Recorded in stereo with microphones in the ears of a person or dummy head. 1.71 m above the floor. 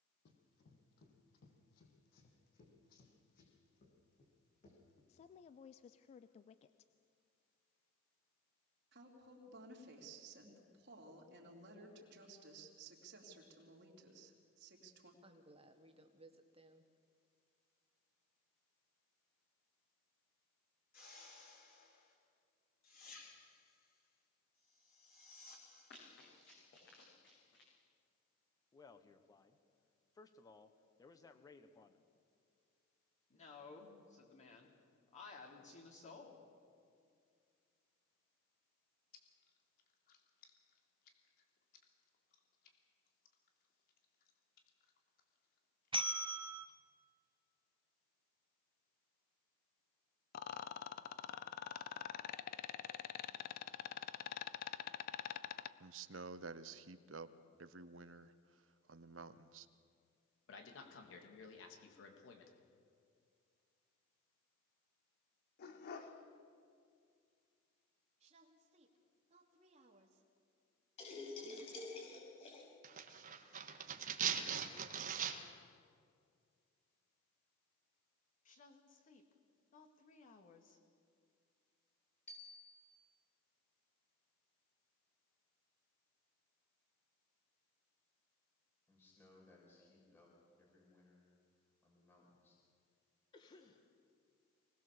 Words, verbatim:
Suddenly a voice was heard at the wicket. How Pope Boniface sent Paul and a letter to Justus, successor to Mellitus, six twenty. I'm glad we don't visit them. Well, he replied, first of all, there was that raid upon him. No, said the man, I haven't seen a soul. From snow that is heaped up every winter on the mountains. But I did not come here to merely ask you for employment. Shall we sleep? Not three hours. Shall we sleep? Not three hours. From snow that is heaped up every winter on the mountains.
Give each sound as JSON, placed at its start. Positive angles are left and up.
{"t": 0.2, "sound": "running footsteps", "side_deg": 60, "distance_m": 3.5}
{"t": 5.1, "sound": "a woman speaking", "side_deg": 40, "distance_m": 0.6}
{"t": 8.9, "sound": "a woman speaking", "side_deg": -75, "distance_m": 3.5}
{"t": 15.2, "sound": "a woman speaking", "side_deg": -30, "distance_m": 1.5}
{"t": 20.9, "sound": "a whoosh", "side_deg": 55, "distance_m": 4.0}
{"t": 25.9, "sound": "running footsteps", "side_deg": 65, "distance_m": 7.0}
{"t": 28.7, "sound": "a man speaking", "side_deg": 20, "distance_m": 1.3}
{"t": 33.3, "sound": "a man speaking", "side_deg": 45, "distance_m": 3.5}
{"t": 39.1, "sound": "chewing", "side_deg": 55, "distance_m": 3.0}
{"t": 45.9, "sound": "a bell", "side_deg": -25, "distance_m": 0.6}
{"t": 50.3, "sound": "a rattle", "side_deg": 55, "distance_m": 0.7}
{"t": 55.8, "sound": "a man speaking", "side_deg": -85, "distance_m": 0.8}
{"t": 60.5, "sound": "a man speaking", "side_deg": 85, "distance_m": 3.0}
{"t": 65.6, "sound": "a dog barking", "side_deg": 55, "distance_m": 2.0}
{"t": 68.2, "sound": "a woman speaking", "side_deg": -45, "distance_m": 2.5}
{"t": 71.0, "sound": "a splash", "side_deg": 35, "distance_m": 6.5}
{"t": 72.8, "sound": "tearing paper", "side_deg": -55, "distance_m": 1.6}
{"t": 78.5, "sound": "a woman speaking", "side_deg": 45, "distance_m": 2.0}
{"t": 82.3, "sound": "a bicycle bell", "side_deg": 5, "distance_m": 6.0}
{"t": 88.9, "sound": "a man speaking", "side_deg": 15, "distance_m": 6.5}
{"t": 93.3, "sound": "a cough", "side_deg": 25, "distance_m": 1.7}